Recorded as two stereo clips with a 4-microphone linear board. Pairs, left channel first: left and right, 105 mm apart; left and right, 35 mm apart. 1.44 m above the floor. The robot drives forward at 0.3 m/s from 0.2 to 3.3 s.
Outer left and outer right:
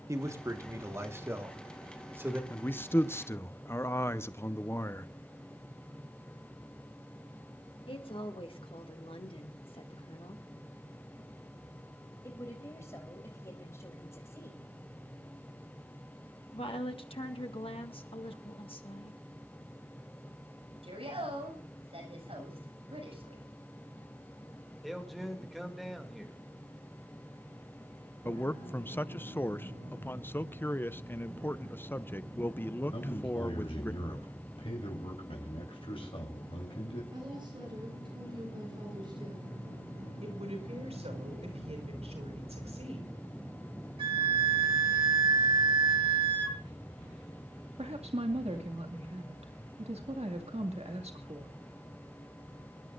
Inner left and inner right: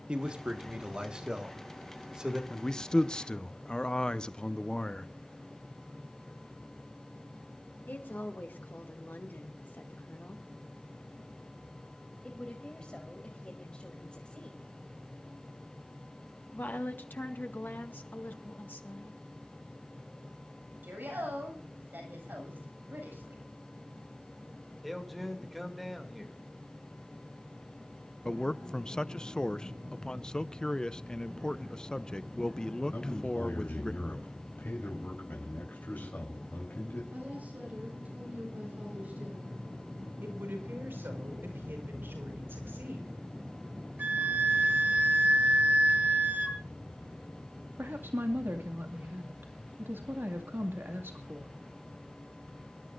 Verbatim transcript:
He whispered to me to lie still, so that... And we stood still, our eyes upon the wire. It's always cold in London, said the Colonel. It would appear so if he had been sure he'd succeed. Violet turned her glance a little aside. Cheerio, said his host, Britishly. Tell June to come down here. A work from such a source upon so curious and important a subject will be looked for with great room. Pay the workmen an extra sum unconditional. It would appear so if they had sure to succeed. Perhaps my mother can let me have it. It is what I have come to ask for.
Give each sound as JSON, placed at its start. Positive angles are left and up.
{"t": 0.1, "sound": "a man speaking", "side_deg": -30, "distance_m": 1.5}
{"t": 2.5, "sound": "a man speaking", "side_deg": 20, "distance_m": 1.1}
{"t": 7.9, "sound": "a woman speaking", "side_deg": 60, "distance_m": 2.5}
{"t": 12.2, "sound": "a woman speaking", "side_deg": 30, "distance_m": 3.0}
{"t": 16.5, "sound": "a woman speaking", "side_deg": 60, "distance_m": 1.7}
{"t": 20.8, "sound": "a woman speaking", "side_deg": -65, "distance_m": 7.5}
{"t": 24.8, "sound": "a man speaking", "side_deg": 0, "distance_m": 2.5}
{"t": 28.2, "sound": "a man speaking", "side_deg": 20, "distance_m": 0.5}
{"t": 32.9, "sound": "a man speaking", "side_deg": 60, "distance_m": 3.5}
{"t": 37.1, "sound": "a woman speaking", "side_deg": -45, "distance_m": 9.5}
{"t": 40.2, "sound": "a woman speaking", "side_deg": -80, "distance_m": 5.0}
{"t": 44.0, "sound": "a flute", "side_deg": -55, "distance_m": 2.5}
{"t": 47.8, "sound": "a woman speaking", "side_deg": -80, "distance_m": 2.0}